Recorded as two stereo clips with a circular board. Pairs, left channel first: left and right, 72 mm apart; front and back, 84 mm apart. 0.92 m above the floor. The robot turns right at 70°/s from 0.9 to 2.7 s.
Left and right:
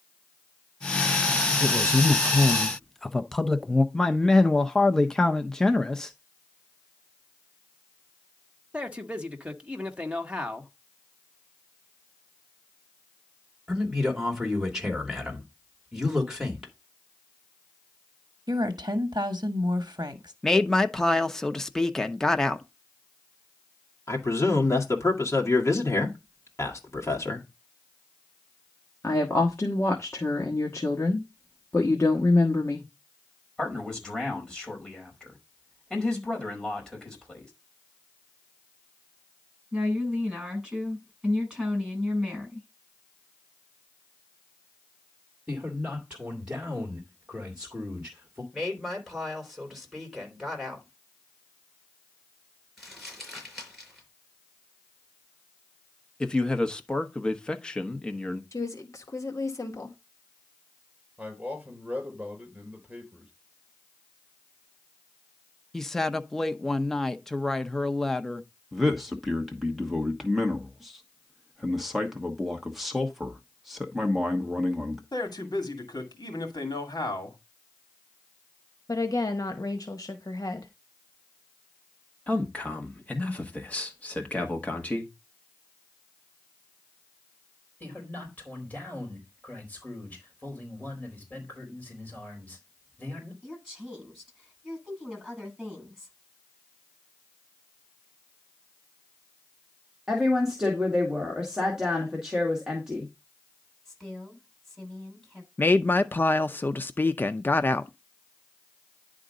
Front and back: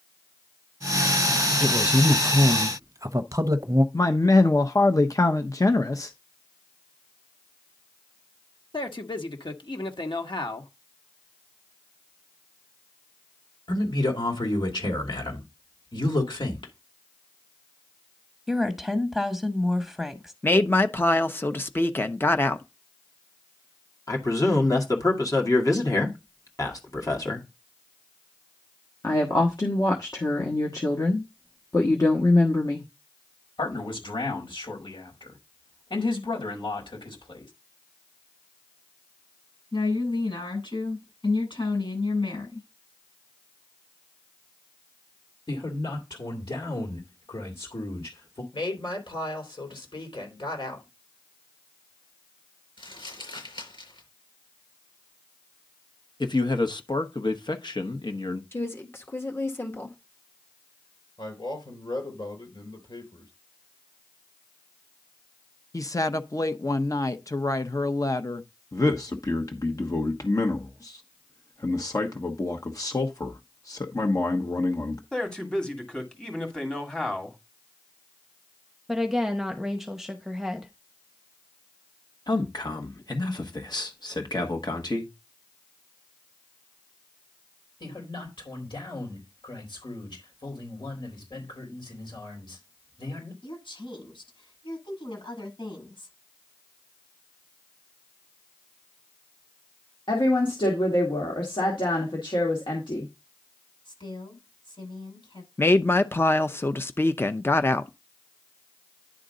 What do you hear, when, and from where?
1.6 s a man speaking: 95° left, 0.6 m; by 3.8 s 170° left, 0.6 m
3.9 s a man speaking: 10° left, 0.7 m
8.7 s a man speaking: 15° right, 1.4 m
13.7 s a man speaking: 5° right, 3 m
18.5 s a woman speaking: 90° right, 0.9 m
20.4 s a woman speaking: 15° left, 0.8 m
24.1 s a man speaking: 45° left, 2 m
29.0 s a woman speaking: 45° left, 1.3 m
33.6 s a man speaking: 10° left, 4.5 m
39.7 s a woman speaking: 10° right, 7 m
45.5 s a man speaking: 15° right, 2.0 m
48.5 s a woman speaking: straight ahead, 3.5 m
52.8 s crumpling: straight ahead, 5 m
56.2 s a man speaking: 15° left, 1.1 m
58.5 s a woman speaking: 55° left, 1.7 m
61.2 s a man speaking: 20° right, 4 m
65.7 s a woman speaking: 10° left, 0.7 m
68.7 s a man speaking: 5° right, 1.1 m
75.1 s a man speaking: 80° left, 2.5 m
78.9 s a woman speaking: 95° left, 1.1 m
82.3 s a man speaking: 25° left, 1.5 m
87.8 s a man speaking: 25° left, 4 m
93.4 s a woman speaking: 5° right, 9 m
100.1 s a woman speaking: 10° right, 2 m
103.8 s a woman speaking: 5° left, 8 m
105.6 s a woman speaking: 45° left, 0.5 m